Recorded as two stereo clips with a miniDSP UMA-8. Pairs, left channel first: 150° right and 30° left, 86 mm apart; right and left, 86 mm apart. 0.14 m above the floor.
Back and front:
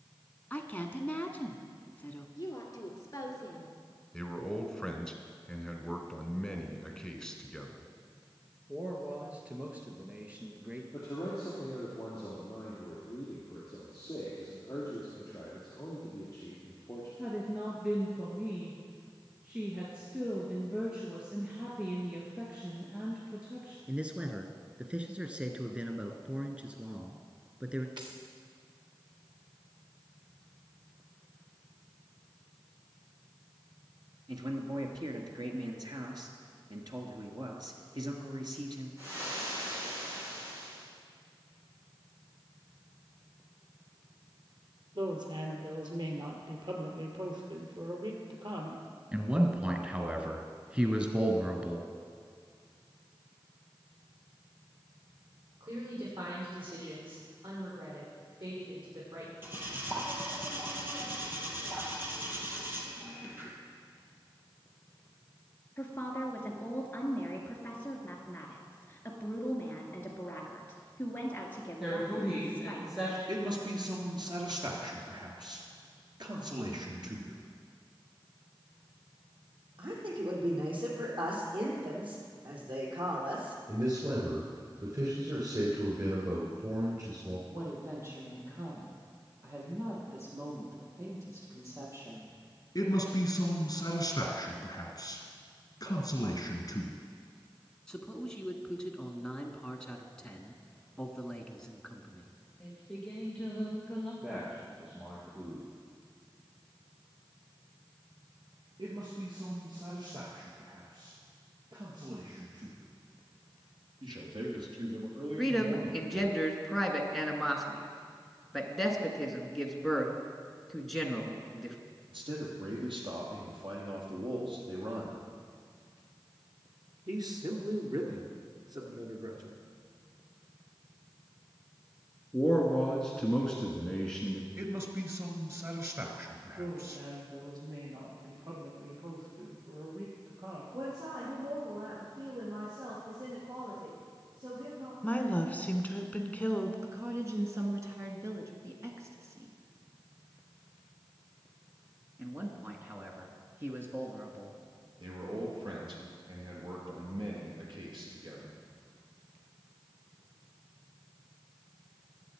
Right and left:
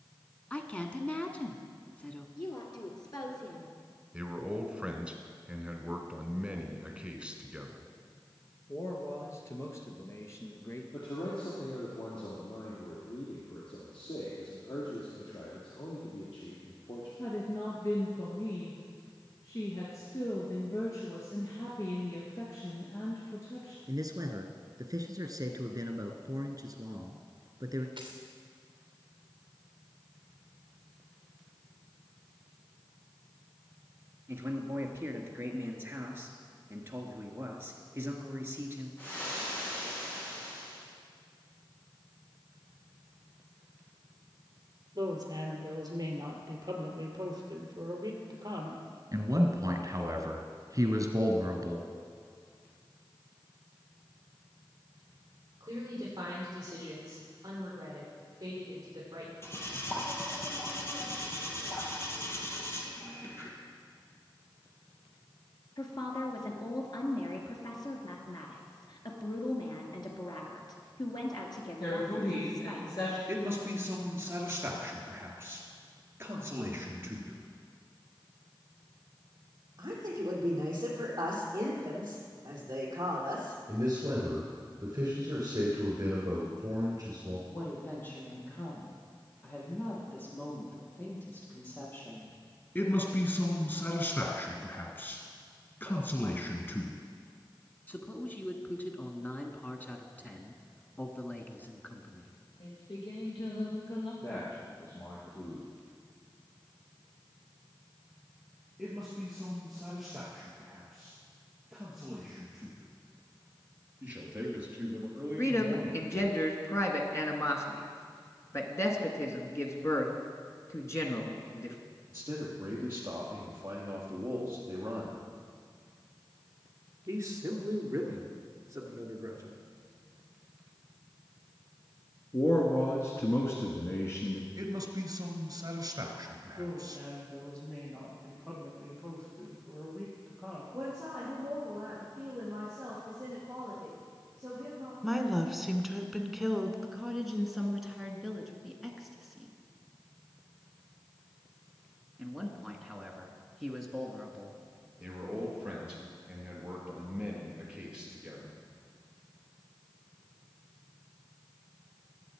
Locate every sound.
0.5 s a woman speaking: 130° right, 1.1 m
2.4 s a woman speaking: 105° right, 2.5 m
4.1 s a man speaking: 140° left, 1.2 m
8.7 s a man speaking: 40° right, 2 m
10.9 s a man speaking: 95° right, 2.5 m
17.2 s a woman speaking: 45° right, 2 m
23.9 s a man speaking: 100° left, 1.7 m
28.0 s a dropped coin: 65° left, 1.9 m
34.3 s a man speaking: 35° left, 1.9 m
39.0 s frying: 25° right, 4.5 m
45.0 s a woman speaking: 55° left, 3 m
49.1 s a man speaking: 100° left, 1.4 m
55.6 s a woman speaking: 45° left, 5.5 m
59.4 s cutlery clinking: 35° right, 2 m
65.8 s a woman speaking: 90° right, 2 m
71.8 s a woman speaking: 55° right, 6 m
73.3 s a man speaking: 35° left, 2.5 m
79.8 s a woman speaking: 45° left, 4 m
83.7 s a man speaking: 60° left, 2.5 m
87.5 s a woman speaking: 25° right, 4.5 m
92.8 s a man speaking: 145° right, 1.8 m
97.9 s a man speaking: 85° right, 1.3 m
102.6 s singing: 70° right, 4.5 m
104.2 s a man speaking: 50° right, 3 m
108.8 s a man speaking: 5° left, 3 m
114.0 s a man speaking: 25° left, 3 m
115.4 s a man speaking: 60° right, 1.6 m
122.1 s a man speaking: 30° left, 3.5 m
127.1 s a man speaking: 45° left, 2 m
132.3 s a man speaking: 75° right, 1.4 m
134.6 s a man speaking: 75° left, 1.9 m
136.6 s a woman speaking: 10° right, 4 m
140.7 s a woman speaking: 20° left, 5.5 m
145.0 s a woman speaking: 175° left, 1.0 m
146.8 s a woman speaking: 5° left, 1.7 m
152.2 s a man speaking: straight ahead, 1.8 m
155.0 s a man speaking: 15° left, 4 m